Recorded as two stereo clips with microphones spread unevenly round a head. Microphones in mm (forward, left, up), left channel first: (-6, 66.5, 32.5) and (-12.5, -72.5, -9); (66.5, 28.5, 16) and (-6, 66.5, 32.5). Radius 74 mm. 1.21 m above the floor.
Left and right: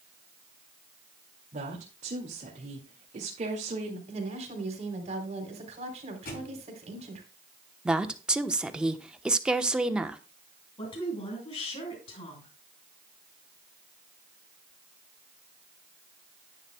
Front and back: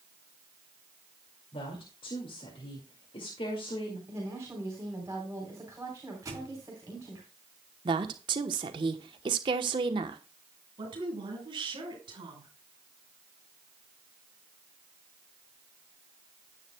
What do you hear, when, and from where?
1.5 s a woman speaking: 50° right, 2.5 m
4.1 s a woman speaking: 140° right, 3.5 m
6.2 s a thud: 105° left, 6.5 m
7.8 s a woman speaking: 170° right, 1.0 m
10.8 s a woman speaking: 140° left, 6 m